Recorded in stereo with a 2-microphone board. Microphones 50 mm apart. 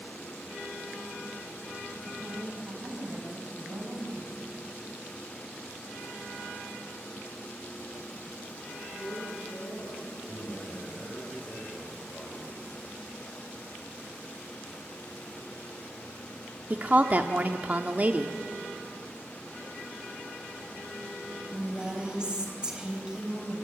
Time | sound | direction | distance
2.1 | a woman speaking | 70° right (ahead or behind) | 4.5 m
8.9 | a woman speaking | 70° left (ahead or behind) | 6 m
10.2 | a man speaking | 40° left (ahead or behind) | 3.5 m
16.7 | a woman speaking | 35° right (ahead or behind) | 0.8 m
21.5 | a woman speaking | 20° right (ahead or behind) | 4 m